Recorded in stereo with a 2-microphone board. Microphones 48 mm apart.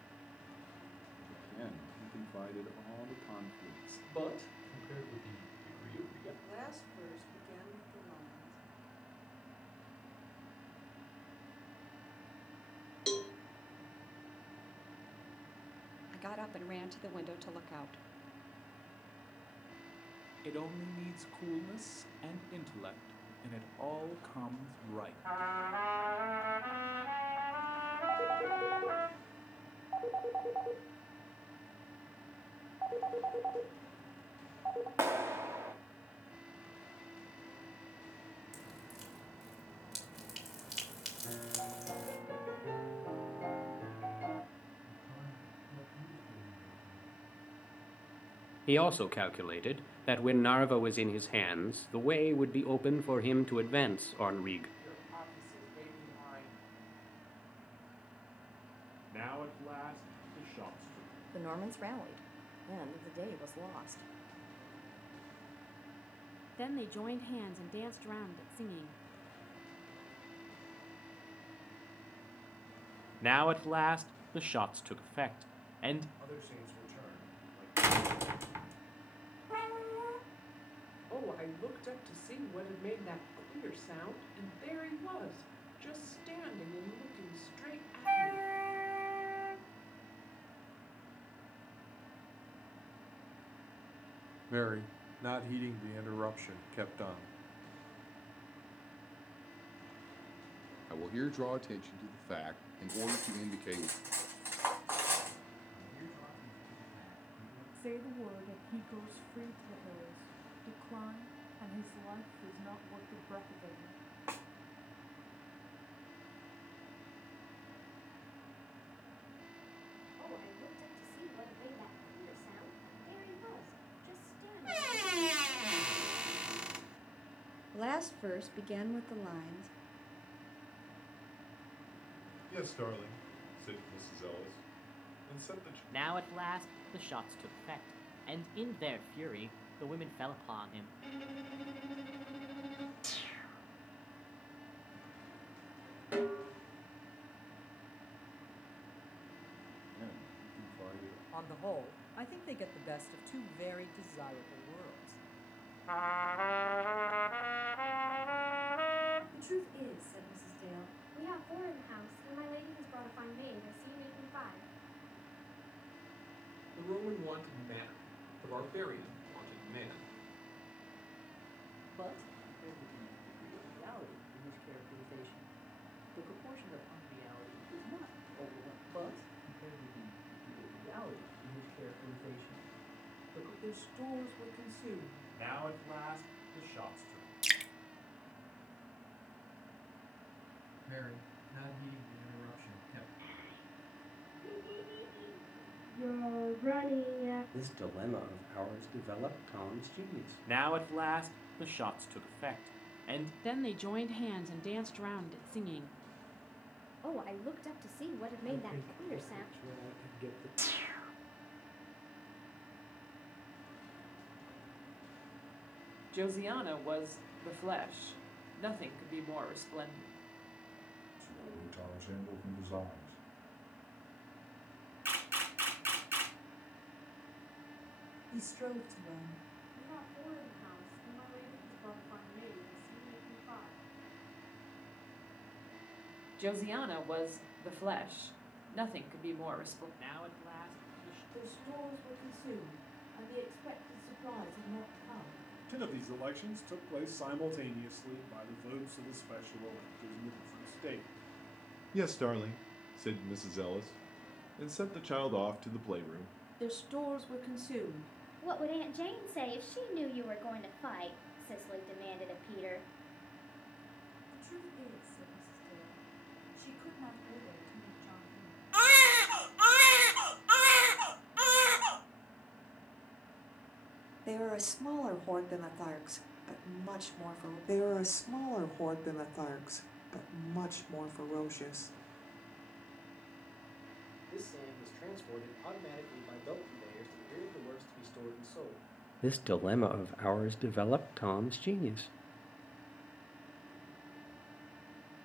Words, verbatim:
Again, you can fight it all the conflicts. But, compared with the degree of reality. Last verse began with the mind. I got up and ran to the window to look out. It only needs coolness and intellect, and it all comes right. He also calculated that when Narva was in his hands, the way would be open for him to advance on Rig. Now at last, the shop stood. The Normans rallied, and the day was lost. Then they joined hands and danced around it, singing. Now at last, the shots took effect, and other saints returned. Oh, I looked up to see what had made that queer sound, and there he was, just standing and looking straight at me. Mary, not heeding the interruption, kept on. I will here draw attention to the fact in order to indicate. Say the word and he goes free to the hills, to climb, and his life is not worth the breath of it. Oh, I looked up to see what made that clear sound. There he was, just standing. Last verse began with the lines. Yes, darling, said Missus Ellis, and said the... Now at last the shots took effect, and in their fury the women fell upon him. On the whole, I think they get the best of two very desirable worlds. The truth is, said Missus Dale, we have four in the house, and my lady has brought a fine maid, I see you making five. The Roman wanted man, the barbarian wanted man. But there would be a degree of reality in this characterization. The proportion of unreality is not overwhelming, but there would be a degree of reality in this characterization. The, their stores were consumed. Now at last, the shots took. Mary, not heeding the interruption, kept. You're running after. This dilemma of ours developed Tom's genius. Now at last, the shots took effect, and then they joined hands and danced around it, singing. Oh, I looked up to see what had made I that queer sound. When I could get the... Josiana was the flesh. Nothing could be more resplendent. Thomas Handel from Designs. He strove to run. We have four in the house, and my lady has brought a fine maid, I see you making five. Josiana was the flesh. Nothing could be more resplendent. Now at last, the stores were consumed, and the expected supplies had not come. Ten of these elections took place simultaneously by the votes of the special electors in the different states. Yes, darling, said Missus Ellis, and sent the child off to the playroom. Their stores were consumed. What would Aunt Jane say if she knew you were going to fight? Cicely demanded of Peter. The truth is, said Missus Dale, she could not order to meet John Henry. They were a smaller horde than the Tharks, but much more ferocious. They were a smaller horde than the Tharks, but much more ferocious. This sand was transported automatically by belt conveyors to the rear of the works to be stored and sold. This dilemma of ours developed Tom's genius.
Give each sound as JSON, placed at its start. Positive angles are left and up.
{"t": 1.2, "sound": "a man speaking", "side_deg": 30, "distance_m": 1.2}
{"t": 4.1, "sound": "a man speaking", "side_deg": 25, "distance_m": 2.5}
{"t": 6.4, "sound": "a woman speaking", "side_deg": -10, "distance_m": 3.0}
{"t": 13.1, "sound": "a cowbell", "side_deg": 10, "distance_m": 1.2}
{"t": 16.1, "sound": "a woman speaking", "side_deg": 10, "distance_m": 0.9}
{"t": 20.4, "sound": "a man speaking", "side_deg": 0, "distance_m": 0.9}
{"t": 25.2, "sound": "a trumpet", "side_deg": -60, "distance_m": 6.5}
{"t": 28.1, "sound": "a phone ringing", "side_deg": -50, "distance_m": 1.3}
{"t": 35.0, "sound": "a clap", "side_deg": -65, "distance_m": 1.4}
{"t": 38.5, "sound": "dripping", "side_deg": -5, "distance_m": 3.0}
{"t": 41.2, "sound": "a piano", "side_deg": -40, "distance_m": 4.0}
{"t": 44.9, "sound": "a man speaking", "side_deg": -65, "distance_m": 6.0}
{"t": 48.7, "sound": "a man speaking", "side_deg": 30, "distance_m": 0.6}
{"t": 54.8, "sound": "a woman speaking", "side_deg": -15, "distance_m": 2.5}
{"t": 59.1, "sound": "a man speaking", "side_deg": -35, "distance_m": 1.3}
{"t": 61.3, "sound": "a woman speaking", "side_deg": -50, "distance_m": 0.9}
{"t": 66.6, "sound": "a woman speaking", "side_deg": 45, "distance_m": 0.6}
{"t": 73.2, "sound": "a man speaking", "side_deg": -30, "distance_m": 0.6}
{"t": 76.2, "sound": "a man speaking", "side_deg": -70, "distance_m": 4.0}
{"t": 77.8, "sound": "a door slam", "side_deg": -65, "distance_m": 1.2}
{"t": 79.5, "sound": "a cat meowing", "side_deg": -40, "distance_m": 4.0}
{"t": 81.1, "sound": "a woman speaking", "side_deg": 25, "distance_m": 2.5}
{"t": 88.0, "sound": "a flute", "side_deg": -35, "distance_m": 0.9}
{"t": 94.5, "sound": "a man speaking", "side_deg": -60, "distance_m": 1.0}
{"t": 100.9, "sound": "a man speaking", "side_deg": 5, "distance_m": 0.8}
{"t": 102.9, "sound": "cutlery clinking", "side_deg": -55, "distance_m": 3.5}
{"t": 105.7, "sound": "a man speaking", "side_deg": -55, "distance_m": 6.5}
{"t": 107.8, "sound": "a woman speaking", "side_deg": -40, "distance_m": 1.1}
{"t": 114.3, "sound": "a snare drum", "side_deg": -55, "distance_m": 1.3}
{"t": 120.2, "sound": "a woman speaking", "side_deg": -85, "distance_m": 4.5}
{"t": 124.7, "sound": "a squeak", "side_deg": -25, "distance_m": 1.0}
{"t": 127.7, "sound": "a woman speaking", "side_deg": -15, "distance_m": 1.0}
{"t": 132.5, "sound": "a man speaking", "side_deg": 30, "distance_m": 2.5}
{"t": 135.9, "sound": "a man speaking", "side_deg": -25, "distance_m": 0.6}
{"t": 141.0, "sound": "a violin", "side_deg": 5, "distance_m": 1.3}
{"t": 143.0, "sound": "a whoosh", "side_deg": 5, "distance_m": 3.5}
{"t": 146.1, "sound": "a snare drum", "side_deg": -40, "distance_m": 4.0}
{"t": 149.6, "sound": "a man speaking", "side_deg": -50, "distance_m": 1.4}
{"t": 151.3, "sound": "a man speaking", "side_deg": 55, "distance_m": 0.9}
{"t": 155.9, "sound": "a trumpet", "side_deg": 40, "distance_m": 0.6}
{"t": 159.3, "sound": "a woman speaking", "side_deg": -65, "distance_m": 6.0}
{"t": 161.2, "sound": "a woman speaking", "side_deg": -80, "distance_m": 3.5}
{"t": 166.8, "sound": "a man speaking", "side_deg": -70, "distance_m": 3.5}
{"t": 171.9, "sound": "a man speaking", "side_deg": -55, "distance_m": 2.0}
{"t": 178.9, "sound": "a man speaking", "side_deg": -55, "distance_m": 4.0}
{"t": 183.6, "sound": "a woman speaking", "side_deg": -65, "distance_m": 2.5}
{"t": 185.3, "sound": "a man speaking", "side_deg": -65, "distance_m": 4.0}
{"t": 187.4, "sound": "dripping", "side_deg": -10, "distance_m": 0.8}
{"t": 190.9, "sound": "a man speaking", "side_deg": -65, "distance_m": 6.0}
{"t": 193.2, "sound": "a child speaking", "side_deg": -65, "distance_m": 5.5}
{"t": 197.5, "sound": "a man speaking", "side_deg": -60, "distance_m": 1.8}
{"t": 200.5, "sound": "a man speaking", "side_deg": -45, "distance_m": 0.9}
{"t": 203.4, "sound": "a woman speaking", "side_deg": 20, "distance_m": 0.7}
{"t": 207.0, "sound": "a woman speaking", "side_deg": -5, "distance_m": 0.9}
{"t": 208.4, "sound": "a man speaking", "side_deg": -40, "distance_m": 2.0}
{"t": 210.6, "sound": "a whoosh", "side_deg": -60, "distance_m": 1.0}
{"t": 216.1, "sound": "a woman speaking", "side_deg": -45, "distance_m": 1.5}
{"t": 221.2, "sound": "a man speaking", "side_deg": -60, "distance_m": 4.0}
{"t": 225.1, "sound": "a camera shutter", "side_deg": -55, "distance_m": 6.0}
{"t": 228.3, "sound": "a woman speaking", "side_deg": -75, "distance_m": 3.0}
{"t": 229.8, "sound": "a woman speaking", "side_deg": -60, "distance_m": 5.0}
{"t": 236.4, "sound": "a woman speaking", "side_deg": -40, "distance_m": 1.6}
{"t": 240.0, "sound": "a man speaking", "side_deg": -20, "distance_m": 2.0}
{"t": 241.3, "sound": "a woman speaking", "side_deg": -75, "distance_m": 4.0}
{"t": 245.7, "sound": "a man speaking", "side_deg": -60, "distance_m": 1.8}
{"t": 251.9, "sound": "a man speaking", "side_deg": -15, "distance_m": 0.8}
{"t": 256.6, "sound": "a woman speaking", "side_deg": -15, "distance_m": 2.0}
{"t": 258.4, "sound": "a woman speaking", "side_deg": 30, "distance_m": 1.6}
{"t": 264.3, "sound": "a woman speaking", "side_deg": -55, "distance_m": 6.0}
{"t": 268.7, "sound": "a baby crying", "side_deg": -40, "distance_m": 1.2}
{"t": 274.3, "sound": "a woman speaking", "side_deg": -15, "distance_m": 1.7}
{"t": 277.7, "sound": "a woman speaking", "side_deg": 65, "distance_m": 1.3}
{"t": 284.3, "sound": "a man speaking", "side_deg": 20, "distance_m": 3.0}
{"t": 289.2, "sound": "a man speaking", "side_deg": 30, "distance_m": 0.5}